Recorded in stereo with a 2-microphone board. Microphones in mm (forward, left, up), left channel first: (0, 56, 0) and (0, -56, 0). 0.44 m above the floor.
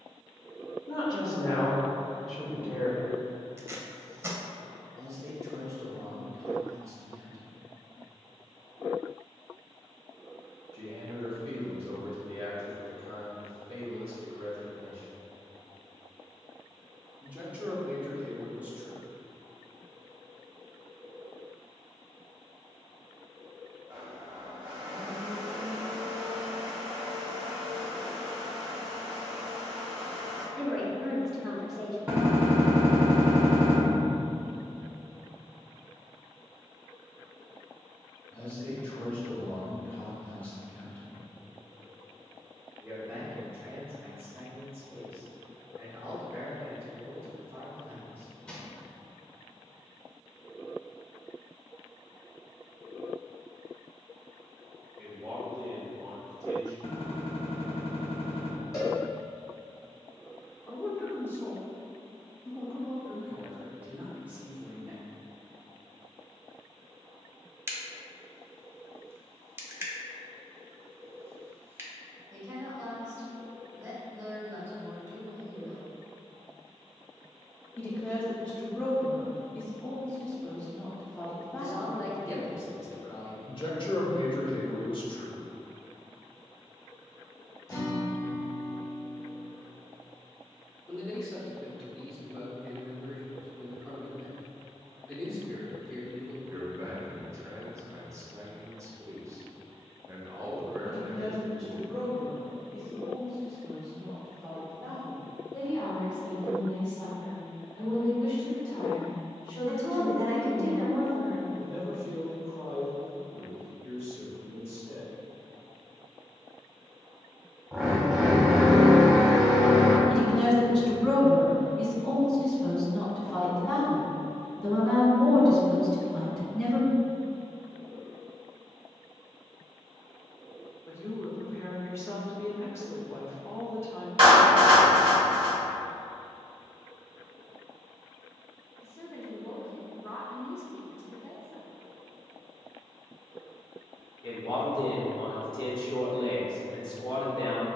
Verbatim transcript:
Not just now. I shouldn't dare. As they trudged along behind Constantine, she handed her feelings over to the actor with a kind of fatalistic resignation. The conjecture of Major Hayward was true. A very earnest conversation. As they trudged along, Todd asked the captain, "We are back in trans-Axphainian space, and all the barricades pulled far behind us." A wobbly and haunted station. I wonder who saw the locomotive. Luke, however, did not receive what he meant. They cannot last. Let Lord Luxmore do what he will. He declares that Mister Robur is always disposed not to fight the battle. It is all like Gibbons, Mister Crawley. The conjecture of Major Hayward was true. When the day subsequent to these dilapidated diversions were departing men, a new spirit appeared in the We are back in trans-Axphainian space, and all the barricades... He declares that Mister Robur is always disposed not to fight the battle. Lady Alice gave them a nice supper, and when they wished to retire, showed I told her that I could do no more for her. But never feel him cry or hear sympathy instead. He declares that Mister Robur is always disposed not to fight the battle, though a man more disposed to fight never... But you were preparing yourself to be an excellent wife all the time. The servant who woke him brought a newspaper to the bedside. It wobbled in on its ten short legs and squatted down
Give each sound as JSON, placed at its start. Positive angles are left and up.
{"t": 0.9, "sound": "a woman speaking", "side_deg": 40, "distance_m": 1.3}
{"t": 3.6, "sound": "tape being pulled", "side_deg": -25, "distance_m": 0.5}
{"t": 5.0, "sound": "a man speaking", "side_deg": -30, "distance_m": 1.0}
{"t": 10.7, "sound": "a man speaking", "side_deg": -65, "distance_m": 1.8}
{"t": 17.2, "sound": "a man speaking", "side_deg": -15, "distance_m": 0.7}
{"t": 23.9, "sound": "a blender", "side_deg": -45, "distance_m": 1.8}
{"t": 30.6, "sound": "a woman speaking", "side_deg": 0, "distance_m": 0.7}
{"t": 32.1, "sound": "a gunshot", "side_deg": -20, "distance_m": 1.6}
{"t": 38.3, "sound": "a man speaking", "side_deg": 15, "distance_m": 1.4}
{"t": 42.8, "sound": "a man speaking", "side_deg": -20, "distance_m": 1.4}
{"t": 48.5, "sound": "crushing", "side_deg": 10, "distance_m": 0.8}
{"t": 55.0, "sound": "a man speaking", "side_deg": -35, "distance_m": 1.4}
{"t": 56.8, "sound": "a gunshot", "side_deg": 60, "distance_m": 0.7}
{"t": 58.7, "sound": "a cowbell", "side_deg": 30, "distance_m": 2.0}
{"t": 60.7, "sound": "a man speaking", "side_deg": 20, "distance_m": 0.9}
{"t": 63.0, "sound": "a man speaking", "side_deg": -15, "distance_m": 1.2}
{"t": 67.7, "sound": "a crack", "side_deg": -25, "distance_m": 0.7}
{"t": 72.3, "sound": "a woman speaking", "side_deg": -30, "distance_m": 1.8}
{"t": 77.8, "sound": "a woman speaking", "side_deg": 10, "distance_m": 0.7}
{"t": 81.6, "sound": "a man speaking", "side_deg": 25, "distance_m": 1.3}
{"t": 83.5, "sound": "a man speaking", "side_deg": 50, "distance_m": 1.0}
{"t": 87.7, "sound": "a guitar", "side_deg": 30, "distance_m": 1.3}
{"t": 90.9, "sound": "a man speaking", "side_deg": 5, "distance_m": 0.8}
{"t": 96.4, "sound": "a man speaking", "side_deg": -30, "distance_m": 0.8}
{"t": 100.8, "sound": "a woman speaking", "side_deg": 0, "distance_m": 0.9}
{"t": 105.5, "sound": "a woman speaking", "side_deg": 35, "distance_m": 1.4}
{"t": 109.7, "sound": "a woman speaking", "side_deg": -30, "distance_m": 1.0}
{"t": 111.6, "sound": "a man speaking", "side_deg": 25, "distance_m": 1.9}
{"t": 117.7, "sound": "a drill", "side_deg": -5, "distance_m": 0.9}
{"t": 120.1, "sound": "a woman speaking", "side_deg": 10, "distance_m": 1.9}
{"t": 130.9, "sound": "a woman speaking", "side_deg": 20, "distance_m": 0.8}
{"t": 134.2, "sound": "a clap", "side_deg": -50, "distance_m": 1.3}
{"t": 138.8, "sound": "a woman speaking", "side_deg": 20, "distance_m": 0.8}
{"t": 144.2, "sound": "a man speaking", "side_deg": 40, "distance_m": 1.0}